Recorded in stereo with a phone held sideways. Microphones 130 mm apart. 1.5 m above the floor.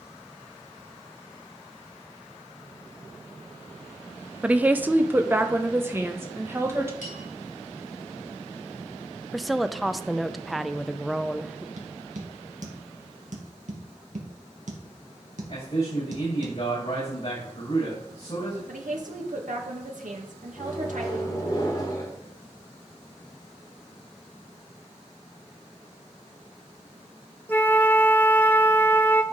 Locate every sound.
4.4 s a woman speaking: 10° right (ahead or behind), 0.6 m; by 6.9 s 20° right (ahead or behind), 2 m
7.0 s a bell: 75° left (ahead or behind), 6.5 m
9.3 s a woman speaking: centre (ahead or behind), 0.6 m
11.8 s tapping: 70° right (ahead or behind), 2 m
15.5 s a man speaking: 45° left (ahead or behind), 7 m
18.7 s a woman speaking: 80° right, 1.9 m
20.6 s a microwave: 30° left (ahead or behind), 3 m
27.5 s a flute: 15° left (ahead or behind), 1.4 m